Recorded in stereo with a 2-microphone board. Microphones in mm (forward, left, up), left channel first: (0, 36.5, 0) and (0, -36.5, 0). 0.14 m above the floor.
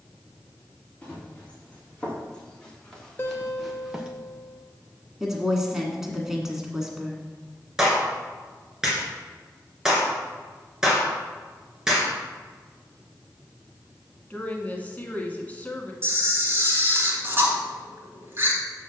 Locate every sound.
1.0 s running footsteps: 20° left (ahead or behind), 3.5 m; by 4.1 s 10° right (ahead or behind), 1.2 m
3.2 s a guitar: 30° left (ahead or behind), 1.0 m
5.2 s a woman speaking: 5° right (ahead or behind), 1.3 m
7.8 s a clap: 5° right (ahead or behind), 2 m
14.3 s a woman speaking: 25° left (ahead or behind), 1.1 m
16.0 s a camera shutter: 30° right (ahead or behind), 1.8 m